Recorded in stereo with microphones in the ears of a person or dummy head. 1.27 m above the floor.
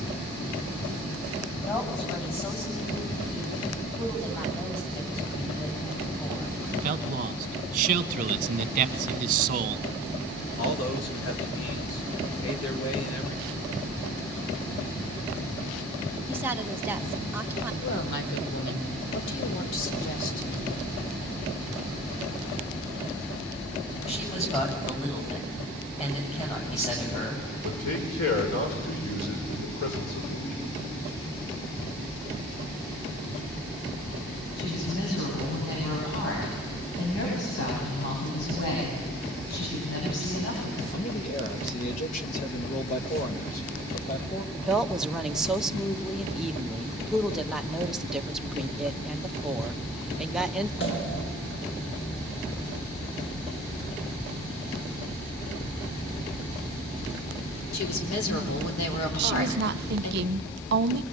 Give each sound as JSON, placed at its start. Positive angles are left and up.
{"t": 1.5, "sound": "a woman speaking", "side_deg": 30, "distance_m": 9.0}
{"t": 6.7, "sound": "a man speaking", "side_deg": -45, "distance_m": 1.4}
{"t": 10.6, "sound": "a man speaking", "side_deg": 65, "distance_m": 2.5}
{"t": 16.3, "sound": "a woman speaking", "side_deg": -10, "distance_m": 1.5}
{"t": 17.8, "sound": "a woman speaking", "side_deg": 70, "distance_m": 4.5}
{"t": 24.1, "sound": "a man speaking", "side_deg": 30, "distance_m": 8.5}
{"t": 27.6, "sound": "a man speaking", "side_deg": 70, "distance_m": 6.0}
{"t": 34.6, "sound": "a woman speaking", "side_deg": 90, "distance_m": 9.5}
{"t": 40.9, "sound": "a man speaking", "side_deg": 45, "distance_m": 1.3}
{"t": 44.5, "sound": "a woman speaking", "side_deg": -5, "distance_m": 1.1}
{"t": 50.8, "sound": "a pop", "side_deg": 75, "distance_m": 7.5}
{"t": 57.7, "sound": "a woman speaking", "side_deg": 80, "distance_m": 4.5}
{"t": 59.2, "sound": "a woman speaking", "side_deg": -60, "distance_m": 1.0}